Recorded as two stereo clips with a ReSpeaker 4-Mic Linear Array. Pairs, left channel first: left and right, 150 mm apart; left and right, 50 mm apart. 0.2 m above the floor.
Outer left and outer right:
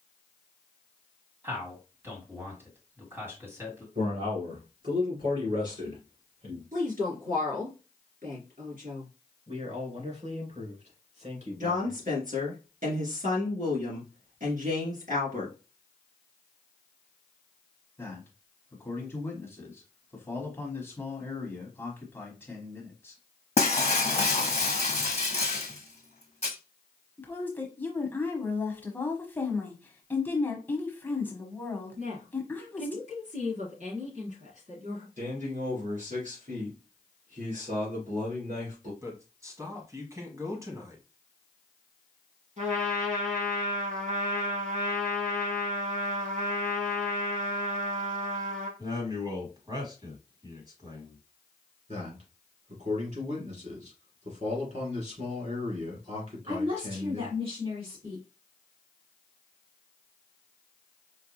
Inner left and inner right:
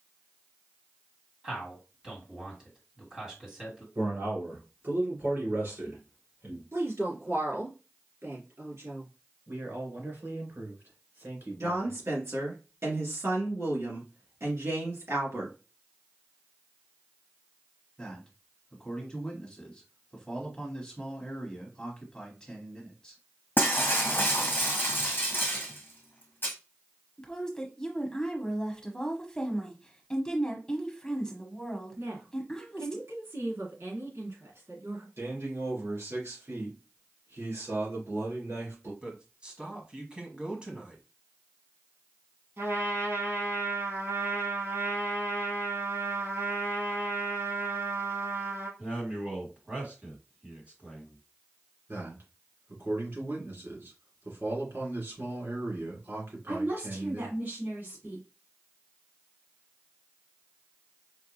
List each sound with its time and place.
1.4 s a man speaking: 15° right (ahead or behind), 1.7 m
4.0 s a man speaking: 55° right (ahead or behind), 2.5 m
6.7 s a woman speaking: 65° right (ahead or behind), 3 m
9.5 s a man speaking: 45° right (ahead or behind), 2 m
11.6 s a woman speaking: 60° right (ahead or behind), 2.5 m
18.0 s a man speaking: 15° left (ahead or behind), 1.1 m
23.6 s breaking glass: 45° left (ahead or behind), 1.3 m
27.2 s a woman speaking: 15° left (ahead or behind), 1.0 m
32.0 s a woman speaking: 60° right (ahead or behind), 2 m
35.2 s a man speaking: 65° right (ahead or behind), 3 m
39.0 s a man speaking: 20° right (ahead or behind), 1.2 m
42.6 s a trumpet: 55° right (ahead or behind), 3 m
48.8 s a man speaking: 25° right (ahead or behind), 1.8 m
51.9 s a man speaking: 50° right (ahead or behind), 2.5 m
56.5 s a woman speaking: 40° right (ahead or behind), 2.0 m